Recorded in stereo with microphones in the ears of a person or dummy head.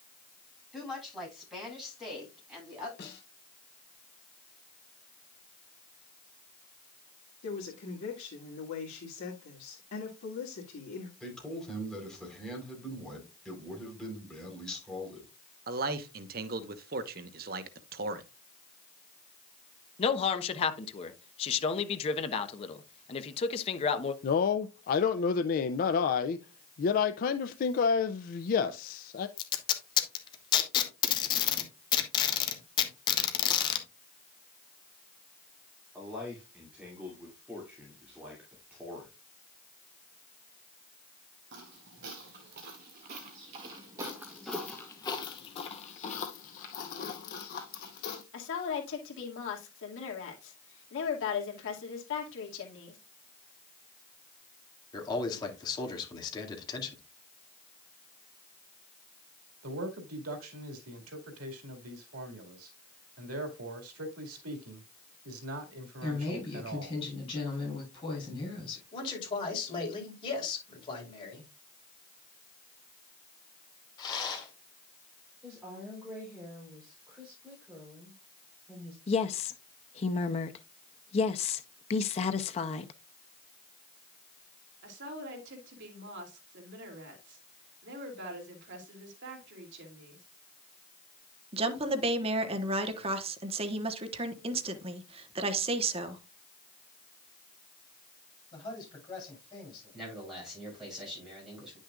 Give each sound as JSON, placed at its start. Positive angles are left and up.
{"t": 0.7, "sound": "a woman speaking", "side_deg": 0, "distance_m": 7.5}
{"t": 3.0, "sound": "a snare drum", "side_deg": 55, "distance_m": 3.5}
{"t": 7.4, "sound": "a woman speaking", "side_deg": 75, "distance_m": 1.8}
{"t": 11.2, "sound": "a man speaking", "side_deg": 5, "distance_m": 4.0}
{"t": 15.7, "sound": "a man speaking", "side_deg": -50, "distance_m": 0.9}
{"t": 20.0, "sound": "a man speaking", "side_deg": 35, "distance_m": 1.0}
{"t": 24.2, "sound": "a man speaking", "side_deg": 45, "distance_m": 0.5}
{"t": 29.4, "sound": "tape being pulled", "side_deg": 25, "distance_m": 1.6}
{"t": 36.0, "sound": "a man speaking", "side_deg": -10, "distance_m": 2.5}
{"t": 41.5, "sound": "footsteps", "side_deg": -60, "distance_m": 2.5}
{"t": 48.3, "sound": "a woman speaking", "side_deg": 75, "distance_m": 2.0}
{"t": 54.9, "sound": "a man speaking", "side_deg": 25, "distance_m": 2.0}
{"t": 59.6, "sound": "a man speaking", "side_deg": -85, "distance_m": 2.0}
{"t": 66.0, "sound": "a woman speaking", "side_deg": 30, "distance_m": 7.5}
{"t": 68.9, "sound": "a man speaking", "side_deg": 30, "distance_m": 5.0}
{"t": 74.0, "sound": "a rattle", "side_deg": 20, "distance_m": 2.0}
{"t": 75.4, "sound": "a woman speaking", "side_deg": -5, "distance_m": 3.5}
{"t": 79.1, "sound": "a woman speaking", "side_deg": 30, "distance_m": 0.7}
{"t": 84.8, "sound": "a woman speaking", "side_deg": -65, "distance_m": 3.0}
{"t": 91.5, "sound": "a woman speaking", "side_deg": -30, "distance_m": 1.1}
{"t": 98.5, "sound": "a man speaking", "side_deg": 25, "distance_m": 7.5}
{"t": 99.9, "sound": "a man speaking", "side_deg": -5, "distance_m": 7.5}